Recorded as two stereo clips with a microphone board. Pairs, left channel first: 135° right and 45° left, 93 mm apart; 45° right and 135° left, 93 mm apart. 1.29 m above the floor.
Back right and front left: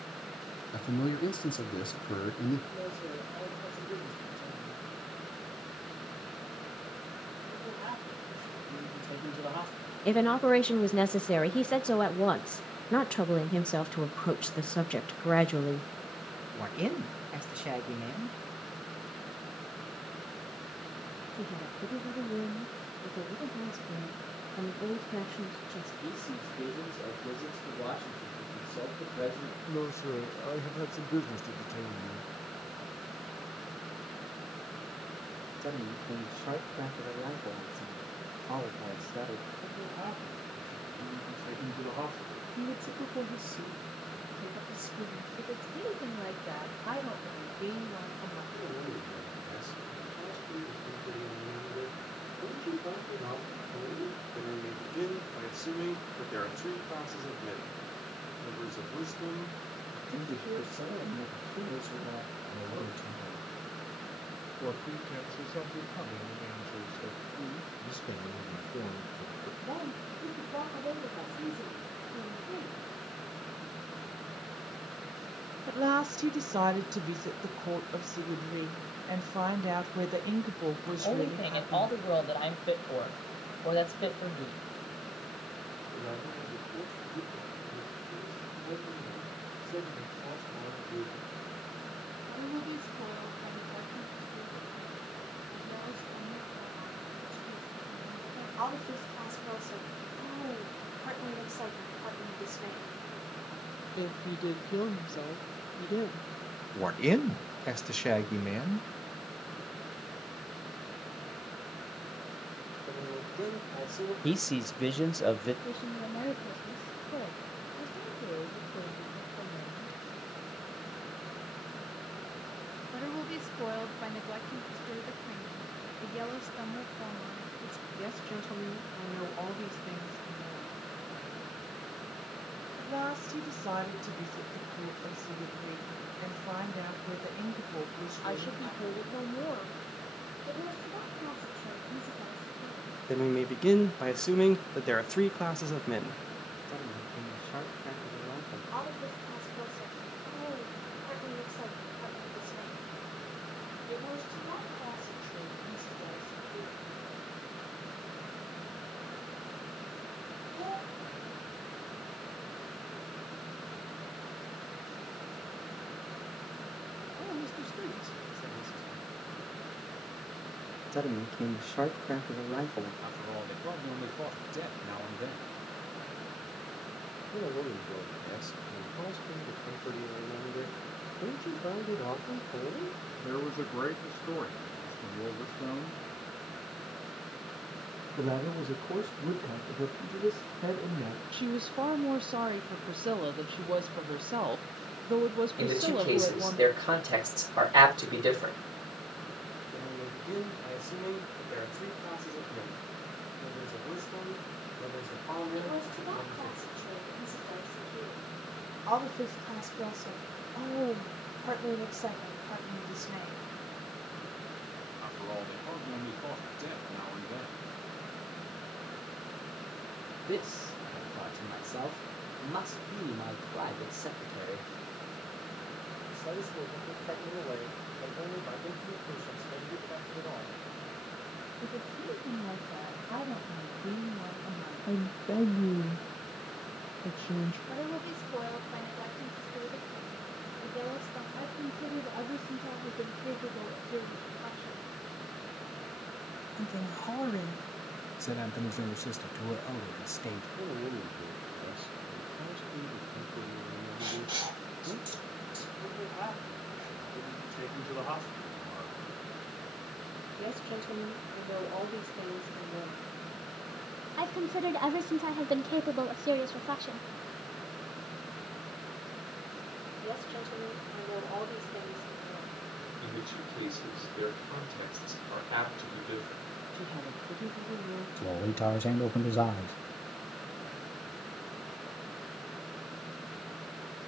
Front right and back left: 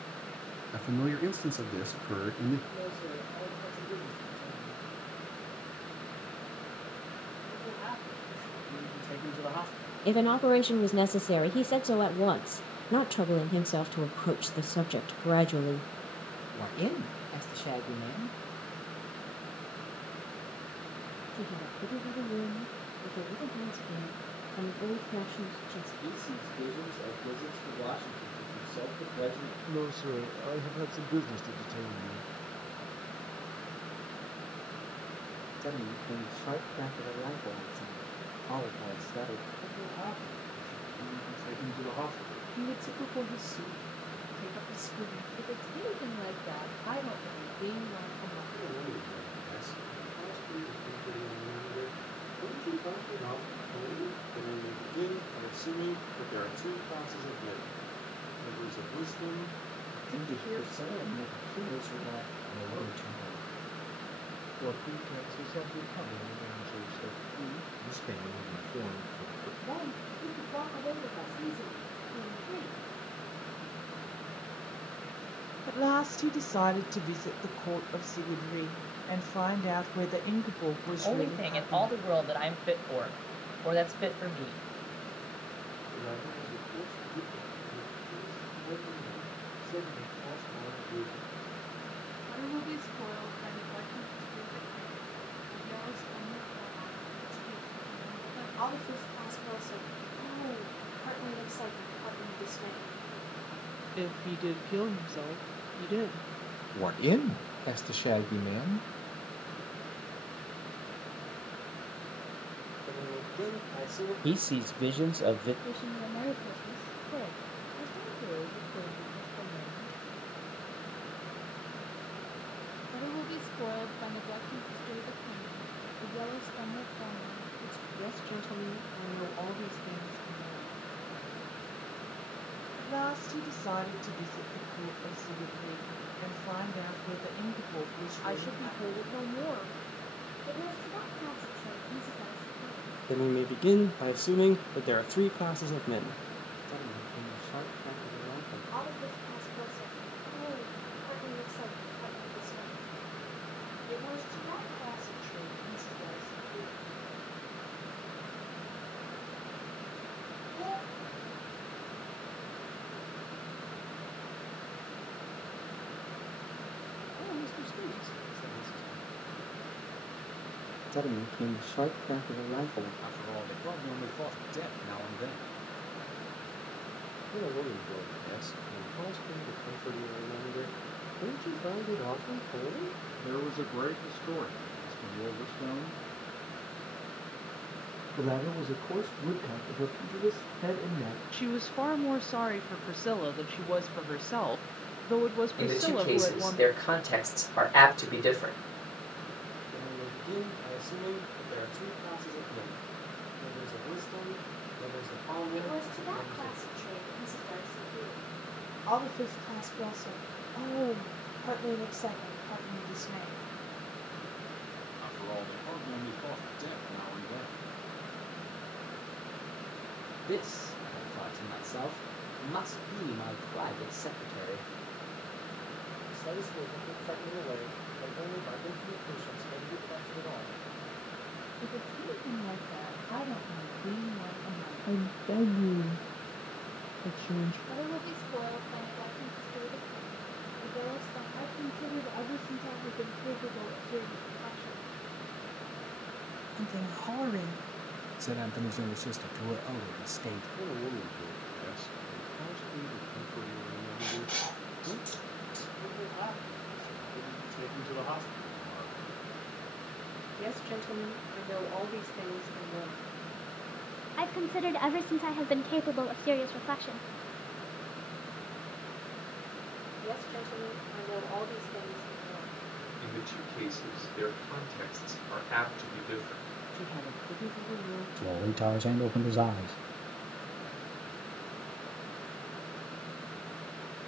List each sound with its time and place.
0.7 s a man speaking: 155° right, 1.0 m
2.7 s a man speaking: 20° right, 5 m
7.5 s a man speaking: 20° left, 3 m
10.1 s a woman speaking: 55° right, 0.7 m
16.5 s a man speaking: 30° right, 1.2 m
21.3 s a woman speaking: 40° right, 1.0 m
26.0 s a man speaking: 50° right, 4 m
29.7 s a man speaking: 170° left, 0.5 m
35.6 s a man speaking: straight ahead, 1.8 m
39.6 s a man speaking: 10° left, 2.0 m
42.6 s a woman speaking: 55° left, 2.5 m
45.4 s a woman speaking: 20° right, 4.5 m
48.5 s a man speaking: 5° left, 6.5 m
54.4 s a man speaking: 40° right, 3 m
60.1 s a man speaking: 50° left, 1.6 m
64.6 s a man speaking: 55° right, 1.1 m
67.8 s a man speaking: 160° right, 1.1 m
69.6 s a woman speaking: straight ahead, 3 m
75.7 s a woman speaking: straight ahead, 0.9 m
80.9 s a man speaking: 145° right, 1.1 m
85.9 s a man speaking: straight ahead, 6 m
92.3 s a woman speaking: 55° left, 2.5 m
98.6 s a woman speaking: 15° right, 2.5 m
104.0 s a woman speaking: 150° right, 0.6 m
106.8 s a man speaking: 50° right, 0.8 m
112.9 s a man speaking: straight ahead, 5.5 m
114.2 s a man speaking: 140° left, 0.5 m
115.6 s a woman speaking: 80° right, 1.0 m
117.1 s a woman speaking: 100° right, 1.2 m
122.9 s a woman speaking: 35° right, 0.8 m
128.0 s a woman speaking: 35° right, 1.4 m
132.8 s a woman speaking: straight ahead, 1.8 m
138.2 s a woman speaking: 95° right, 0.9 m
140.5 s a woman speaking: 20° left, 1.2 m
143.1 s a man speaking: 50° right, 0.7 m
146.7 s a man speaking: 60° right, 1.6 m
148.7 s a woman speaking: 25° right, 3 m
153.9 s a woman speaking: straight ahead, 4.5 m
160.5 s a child speaking: 60° left, 2 m
167.2 s a man speaking: 35° right, 0.8 m
170.9 s a man speaking: 40° right, 1.5 m
173.0 s a man speaking: 5° left, 1.1 m
177.3 s a man speaking: 85° right, 1.1 m
183.2 s a man speaking: 65° right, 2.5 m
188.2 s a man speaking: 70° left, 1.4 m
191.3 s a woman speaking: 30° left, 0.6 m
195.6 s a man speaking: 5° left, 5.5 m
199.7 s a man speaking: 15° right, 5 m
205.5 s a woman speaking: 25° left, 4 m
208.9 s a woman speaking: 10° right, 2.5 m
215.0 s a man speaking: 15° right, 2.5 m
220.2 s a man speaking: straight ahead, 2.5 m
226.1 s a man speaking: 20° right, 3.5 m
231.6 s a woman speaking: 15° right, 2.0 m
234.9 s a woman speaking: 65° right, 0.6 m
237.7 s a woman speaking: 20° right, 4.5 m
241.3 s a woman speaking: 10° right, 2 m
246.6 s a man speaking: 175° left, 0.8 m
250.6 s a man speaking: 35° left, 0.8 m
254.0 s writing: 30° left, 1.8 m
255.8 s a man speaking: 25° right, 4.5 m
260.4 s a woman speaking: 65° left, 2.5 m
264.2 s a woman speaking: 25° left, 0.6 m
270.0 s a woman speaking: 20° left, 4.5 m
273.0 s a man speaking: 30° left, 4 m
276.7 s a woman speaking: 15° left, 1.4 m
278.2 s a man speaking: 165° left, 0.6 m